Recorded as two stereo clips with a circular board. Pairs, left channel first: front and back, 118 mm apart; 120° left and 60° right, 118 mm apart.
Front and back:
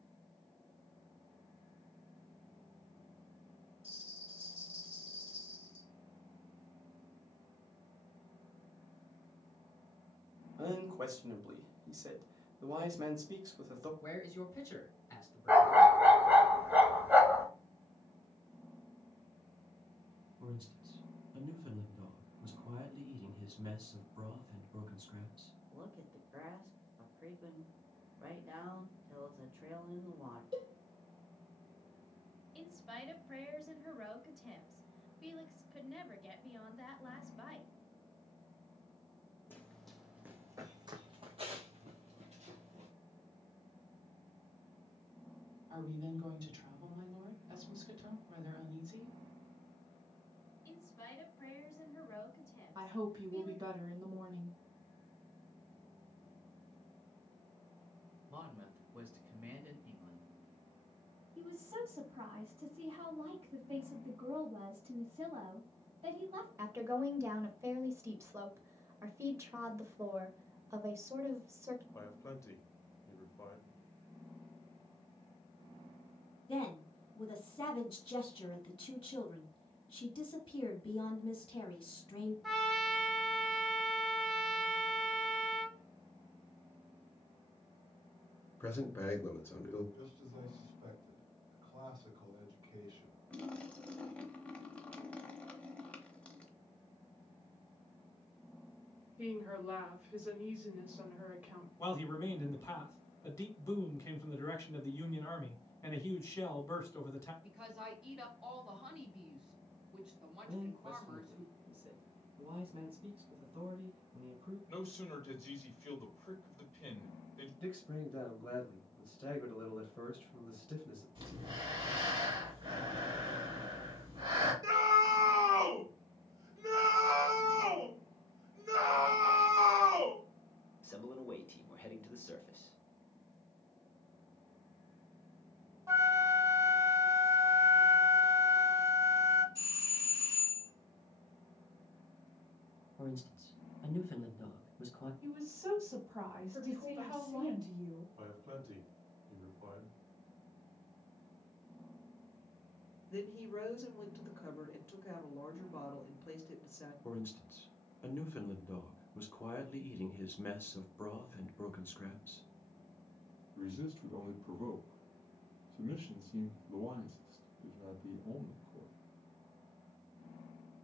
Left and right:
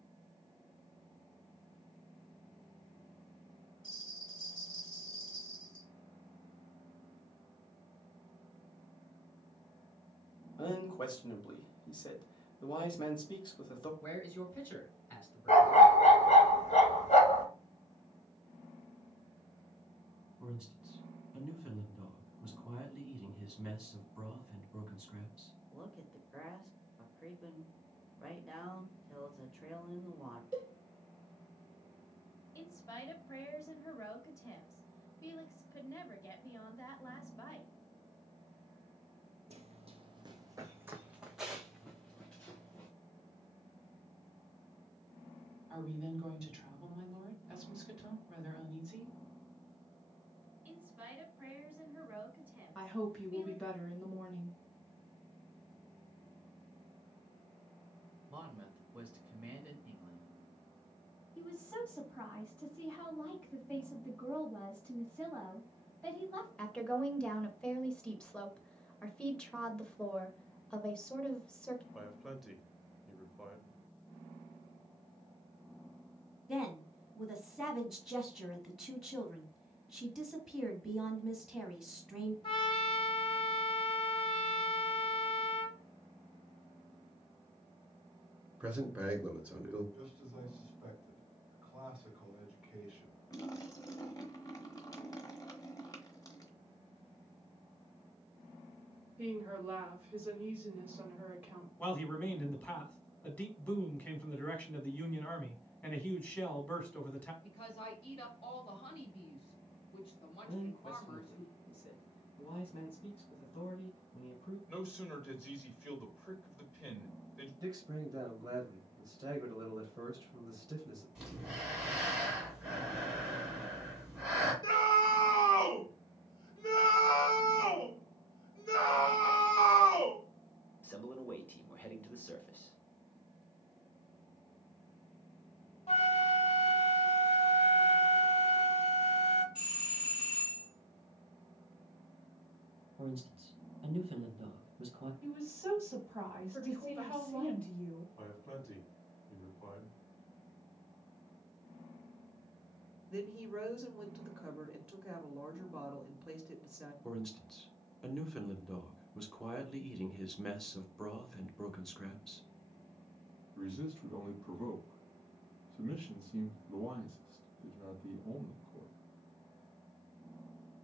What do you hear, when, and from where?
3.8 s a bell: 160° left, 2.5 m
10.6 s a man speaking: 140° left, 1.2 m
14.0 s a man speaking: 50° left, 1.4 m
15.5 s a dog barking: 105° left, 1.1 m
20.4 s a man speaking: 140° right, 2.5 m
25.7 s a man speaking: 150° right, 0.9 m
30.5 s a cowbell: 135° right, 2 m
32.5 s a woman speaking: 90° left, 1.2 m
39.5 s running footsteps: 75° right, 0.7 m; by 42.9 s 165° right, 1.6 m
45.7 s a woman speaking: 140° right, 2.5 m
50.6 s a woman speaking: 5° right, 1.5 m
52.8 s a woman speaking: 155° right, 1.8 m
58.3 s a man speaking: 125° right, 1.1 m
61.4 s a woman speaking: 160° right, 2.5 m
66.6 s a woman speaking: 165° right, 0.9 m
71.9 s a man speaking: 25° left, 0.9 m
76.5 s a woman speaking: 40° left, 1.2 m
82.4 s a trumpet: 90° left, 1.1 m
88.6 s a man speaking: 5° right, 0.9 m
89.9 s a man speaking: 140° right, 2.5 m
93.3 s a splash: 75° left, 0.9 m
99.2 s a woman speaking: 120° right, 1.3 m
101.8 s a man speaking: 50° left, 1.4 m
107.4 s a woman speaking: 100° left, 1.2 m
110.5 s a man speaking: 155° left, 2.5 m
114.7 s a man speaking: 45° left, 1.1 m
117.6 s a man speaking: 55° right, 1.5 m
121.2 s breathing: 145° right, 2.5 m
124.6 s a scream: 145° left, 1.5 m
130.8 s a man speaking: 55° left, 1.0 m
135.9 s a flute: 115° left, 0.7 m
139.6 s a doorbell: 135° right, 2.5 m
143.0 s a man speaking: 65° right, 1.4 m
145.2 s a woman speaking: 125° right, 2.5 m
146.5 s a woman speaking: 170° right, 1.7 m
148.2 s a man speaking: straight behind, 2.5 m
153.1 s a woman speaking: straight ahead, 0.9 m
157.0 s a man speaking: 35° left, 0.9 m
163.6 s a man speaking: 145° right, 1.9 m